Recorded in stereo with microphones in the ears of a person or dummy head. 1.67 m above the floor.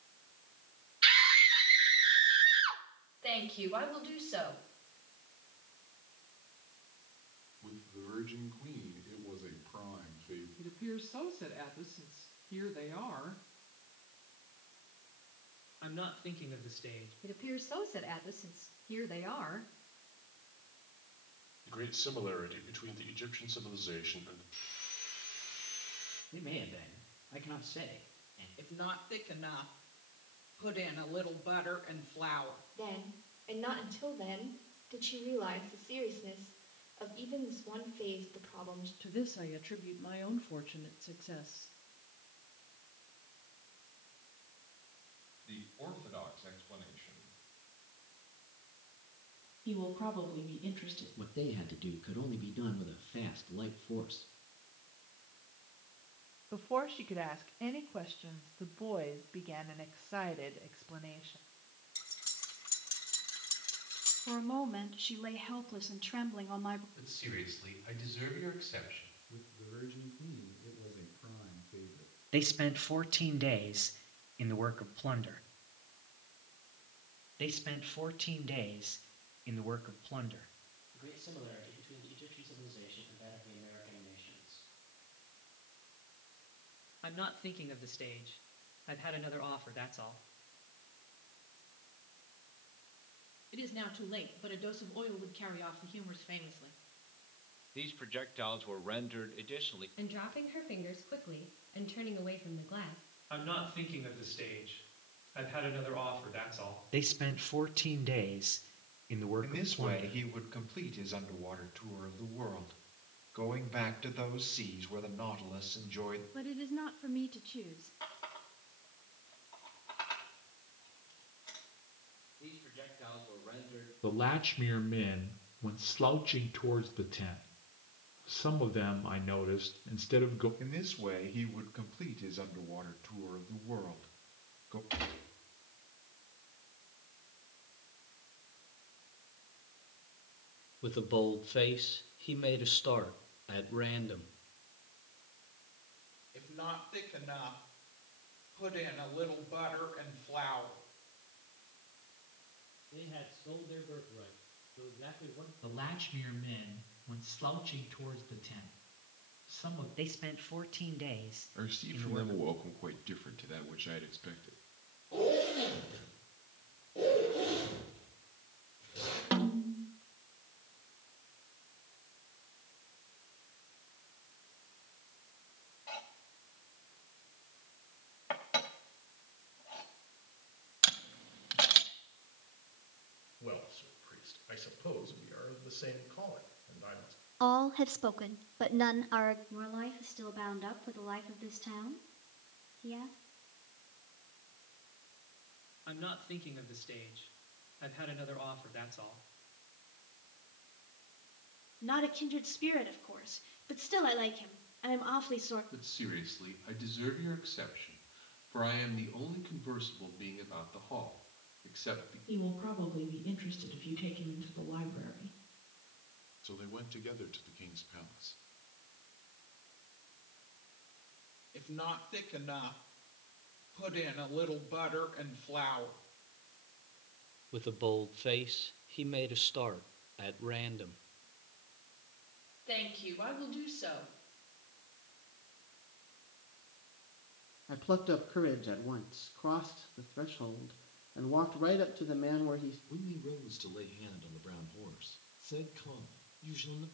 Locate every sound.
1.0 s a scream: 35° right (ahead or behind), 1.5 m
3.2 s a woman speaking: 10° right (ahead or behind), 7 m
7.6 s a man speaking: 25° right (ahead or behind), 3 m
10.6 s a woman speaking: centre (ahead or behind), 1.5 m
15.8 s a man speaking: 60° left (ahead or behind), 3.5 m
17.2 s a woman speaking: 15° left (ahead or behind), 1.3 m
21.7 s a man speaking: 20° left (ahead or behind), 3 m
24.5 s sawing: 65° left (ahead or behind), 3 m
26.3 s a man speaking: 20° left (ahead or behind), 1.7 m
28.6 s a woman speaking: 65° left (ahead or behind), 2.5 m
32.8 s a woman speaking: 10° left (ahead or behind), 4.5 m
39.0 s a woman speaking: 40° left (ahead or behind), 0.6 m
45.5 s a man speaking: 10° right (ahead or behind), 7 m
49.6 s a woman speaking: 25° left (ahead or behind), 7.5 m
51.2 s a man speaking: 70° left (ahead or behind), 1.6 m
56.5 s a woman speaking: 10° right (ahead or behind), 0.5 m
62.0 s cutlery clinking: 25° left (ahead or behind), 0.9 m
64.3 s a woman speaking: 5° right (ahead or behind), 2.5 m
67.0 s a man speaking: 45° left (ahead or behind), 7 m
69.3 s a man speaking: 80° left, 4.5 m
72.3 s a man speaking: 50° right (ahead or behind), 0.9 m
77.4 s a man speaking: 35° right (ahead or behind), 1.0 m
80.9 s a man speaking: 20° left (ahead or behind), 6.5 m
87.0 s a man speaking: 50° left (ahead or behind), 0.9 m
93.5 s a woman speaking: 35° left (ahead or behind), 1.7 m
97.8 s a man speaking: centre (ahead or behind), 0.7 m
100.0 s a woman speaking: 70° left (ahead or behind), 1.2 m
103.3 s a man speaking: 5° right (ahead or behind), 8 m
106.9 s a man speaking: 50° right (ahead or behind), 0.7 m
109.4 s a man speaking: 10° right (ahead or behind), 2 m
116.3 s a woman speaking: 5° left (ahead or behind), 0.6 m
118.0 s a running tap: 20° left (ahead or behind), 4 m
122.4 s a man speaking: 15° left (ahead or behind), 3.5 m
124.0 s a man speaking: 70° left (ahead or behind), 0.8 m
130.6 s a man speaking: 40° right (ahead or behind), 1.2 m
134.9 s a gunshot: 20° right (ahead or behind), 3.5 m
140.8 s a man speaking: 70° left (ahead or behind), 0.9 m
146.3 s a woman speaking: 45° left (ahead or behind), 6 m
152.9 s a man speaking: 85° left, 4 m
155.6 s a man speaking: 75° left (ahead or behind), 3.5 m
160.0 s a man speaking: 50° right (ahead or behind), 0.7 m
161.6 s a man speaking: 50° right (ahead or behind), 0.9 m
165.1 s a zipper: 25° left (ahead or behind), 6 m
169.3 s a snare drum: 15° right (ahead or behind), 0.7 m
175.9 s cutlery clinking: 35° left (ahead or behind), 1.0 m
180.8 s a camera shutter: 80° right, 0.9 m
183.4 s a man speaking: 70° left (ahead or behind), 5 m
187.4 s a woman speaking: 70° right (ahead or behind), 0.6 m
189.5 s a woman speaking: 15° right (ahead or behind), 2.5 m
195.9 s a man speaking: 65° left (ahead or behind), 2.0 m
201.8 s a woman speaking: 55° left (ahead or behind), 1.7 m
205.7 s a man speaking: 25° left (ahead or behind), 2.5 m
212.3 s a woman speaking: 60° left (ahead or behind), 3.5 m
216.4 s a man speaking: 85° left, 1.2 m
221.5 s a woman speaking: 50° left (ahead or behind), 2.5 m
227.5 s a man speaking: 35° right (ahead or behind), 0.6 m
232.7 s a woman speaking: 45° left (ahead or behind), 6.5 m
237.7 s a man speaking: 80° left, 0.7 m
242.9 s a man speaking: 80° left, 1.4 m